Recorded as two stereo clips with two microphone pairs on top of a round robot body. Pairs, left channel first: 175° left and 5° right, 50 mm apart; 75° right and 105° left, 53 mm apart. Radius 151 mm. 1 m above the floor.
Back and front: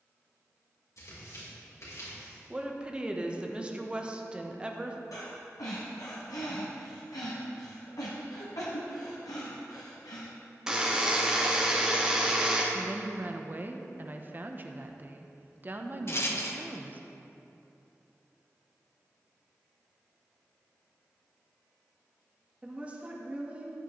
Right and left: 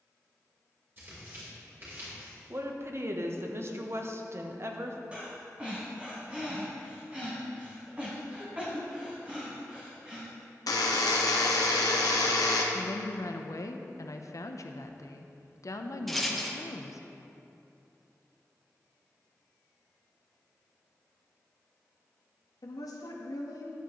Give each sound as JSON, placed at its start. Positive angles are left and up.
{"t": 1.0, "sound": "tearing paper", "azimuth_deg": 160, "distance_m": 4.0}
{"t": 2.5, "sound": "a woman speaking", "azimuth_deg": 70, "distance_m": 1.2}
{"t": 5.1, "sound": "breathing", "azimuth_deg": 175, "distance_m": 1.4}
{"t": 10.7, "sound": "a buzzer", "azimuth_deg": -85, "distance_m": 1.0}
{"t": 12.7, "sound": "a woman speaking", "azimuth_deg": -60, "distance_m": 0.9}
{"t": 16.1, "sound": "a rattle", "azimuth_deg": -160, "distance_m": 1.3}
{"t": 22.6, "sound": "a woman speaking", "azimuth_deg": -70, "distance_m": 1.6}